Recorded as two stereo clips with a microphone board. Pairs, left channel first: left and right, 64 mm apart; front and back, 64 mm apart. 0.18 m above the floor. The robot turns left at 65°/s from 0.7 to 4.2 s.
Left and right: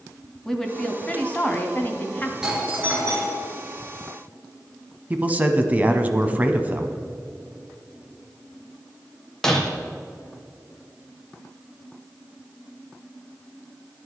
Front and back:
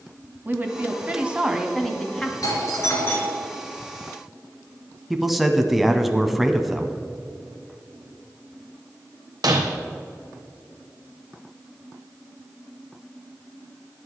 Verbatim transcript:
We would feel pretty sorry if anything happened. People said that the adders were afraid of them.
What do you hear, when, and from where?
0.5 s a woman speaking: 165° left, 1.4 m; by 2.3 s 60° left, 1.4 m
2.4 s a doorbell: 10° right, 3.5 m; by 3.5 s 80° right, 3.5 m
5.1 s a man speaking: 95° right, 1.1 m
9.4 s breaking glass: 170° left, 1.7 m